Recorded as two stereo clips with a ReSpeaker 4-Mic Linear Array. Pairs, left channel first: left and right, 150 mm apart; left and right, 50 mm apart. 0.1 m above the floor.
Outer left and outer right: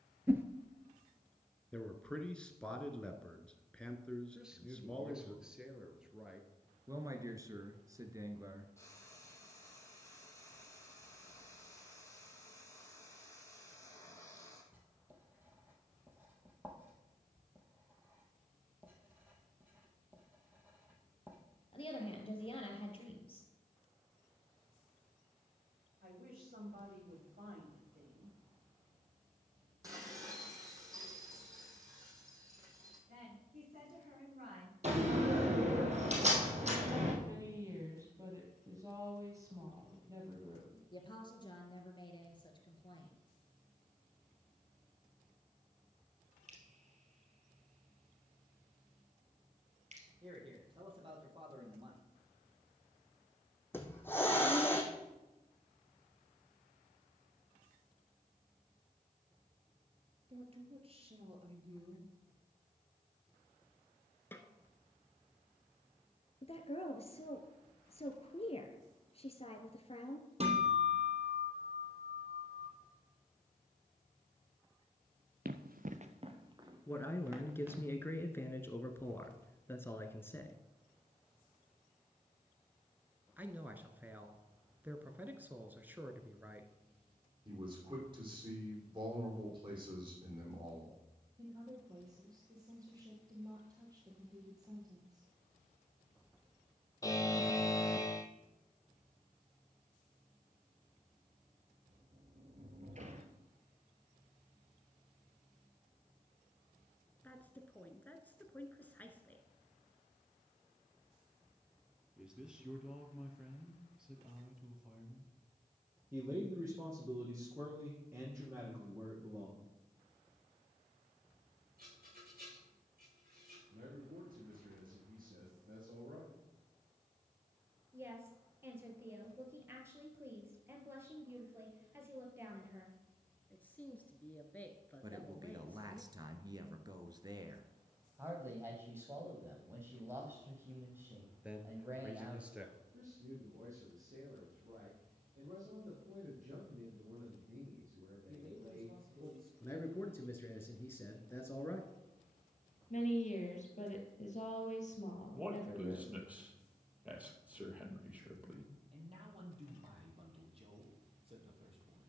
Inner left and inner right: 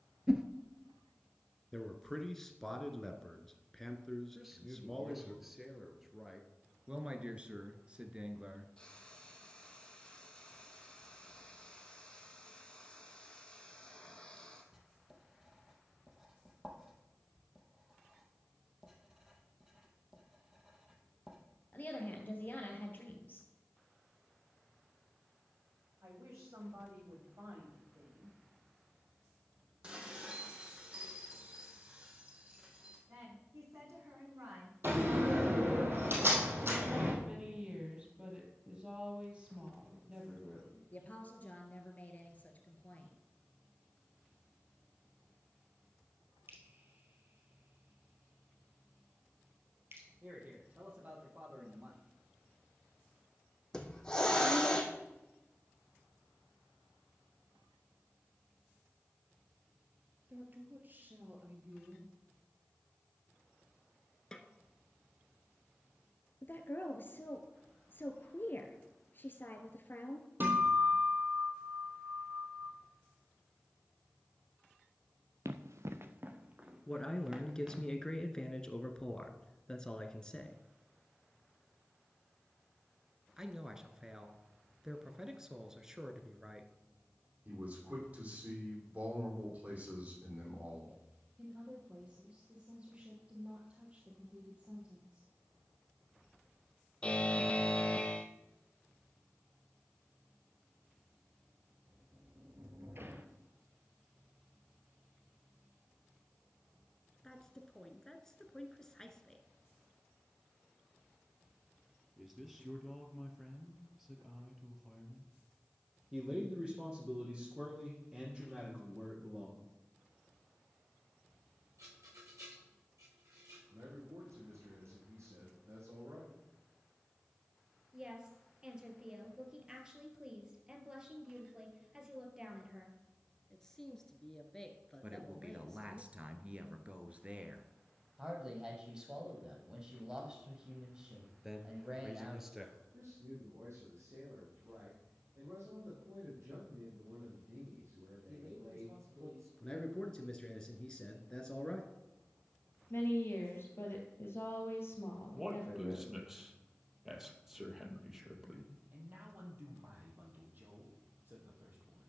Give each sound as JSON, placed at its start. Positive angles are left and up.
{"t": 0.3, "sound": "a whoosh", "side_deg": -15, "distance_m": 0.9}
{"t": 1.7, "sound": "a man speaking", "side_deg": 5, "distance_m": 1.3}
{"t": 4.3, "sound": "a man speaking", "side_deg": -5, "distance_m": 1.8}
{"t": 6.9, "sound": "a man speaking", "side_deg": -20, "distance_m": 1.3}
{"t": 8.8, "sound": "frying", "side_deg": 20, "distance_m": 2.0}
{"t": 14.7, "sound": "writing", "side_deg": -10, "distance_m": 2.5}
{"t": 21.7, "sound": "a woman speaking", "side_deg": 40, "distance_m": 3.0}
{"t": 26.0, "sound": "a woman speaking", "side_deg": -75, "distance_m": 7.0}
{"t": 29.8, "sound": "dishes clattering", "side_deg": -20, "distance_m": 2.5}
{"t": 33.1, "sound": "a woman speaking", "side_deg": -75, "distance_m": 7.0}
{"t": 34.8, "sound": "a door slam", "side_deg": -50, "distance_m": 3.5}
{"t": 37.2, "sound": "a woman speaking", "side_deg": -20, "distance_m": 3.5}
{"t": 40.9, "sound": "a woman speaking", "side_deg": 30, "distance_m": 2.0}
{"t": 46.5, "sound": "dripping", "side_deg": -55, "distance_m": 2.5}
{"t": 50.2, "sound": "a man speaking", "side_deg": -35, "distance_m": 4.0}
{"t": 53.7, "sound": "a hiss", "side_deg": 15, "distance_m": 1.8}
{"t": 60.2, "sound": "a woman speaking", "side_deg": -40, "distance_m": 2.5}
{"t": 64.3, "sound": "a snare drum", "side_deg": 15, "distance_m": 1.2}
{"t": 66.4, "sound": "a woman speaking", "side_deg": 45, "distance_m": 1.6}
{"t": 70.4, "sound": "a guitar", "side_deg": -45, "distance_m": 2.5}
{"t": 75.5, "sound": "running footsteps", "side_deg": -80, "distance_m": 0.9}
{"t": 76.9, "sound": "a man speaking", "side_deg": 15, "distance_m": 1.2}
{"t": 83.4, "sound": "a man speaking", "side_deg": -10, "distance_m": 1.1}
{"t": 87.5, "sound": "a man speaking", "side_deg": -30, "distance_m": 5.0}
{"t": 91.4, "sound": "a woman speaking", "side_deg": -25, "distance_m": 3.0}
{"t": 97.0, "sound": "a buzzer", "side_deg": 20, "distance_m": 1.0}
{"t": 101.9, "sound": "a sliding door", "side_deg": -55, "distance_m": 1.0}
{"t": 107.2, "sound": "a woman speaking", "side_deg": 10, "distance_m": 1.3}
{"t": 112.2, "sound": "a man speaking", "side_deg": -5, "distance_m": 2.5}
{"t": 116.1, "sound": "a man speaking", "side_deg": -15, "distance_m": 2.5}
{"t": 121.8, "sound": "a rattle", "side_deg": -80, "distance_m": 5.5}
{"t": 123.7, "sound": "a man speaking", "side_deg": -70, "distance_m": 5.0}
{"t": 127.9, "sound": "a woman speaking", "side_deg": -15, "distance_m": 3.0}
{"t": 133.5, "sound": "a man speaking", "side_deg": 10, "distance_m": 1.2}
{"t": 135.0, "sound": "a man speaking", "side_deg": -25, "distance_m": 1.4}
{"t": 138.2, "sound": "a man speaking", "side_deg": -15, "distance_m": 4.0}
{"t": 141.4, "sound": "a man speaking", "side_deg": -10, "distance_m": 1.7}
{"t": 142.9, "sound": "a man speaking", "side_deg": -60, "distance_m": 4.5}
{"t": 148.3, "sound": "a man speaking", "side_deg": -75, "distance_m": 6.5}
{"t": 149.6, "sound": "a man speaking", "side_deg": 15, "distance_m": 1.5}
{"t": 152.9, "sound": "a woman speaking", "side_deg": 55, "distance_m": 2.5}
{"t": 155.3, "sound": "a man speaking", "side_deg": -10, "distance_m": 2.5}
{"t": 158.9, "sound": "a man speaking", "side_deg": -40, "distance_m": 3.5}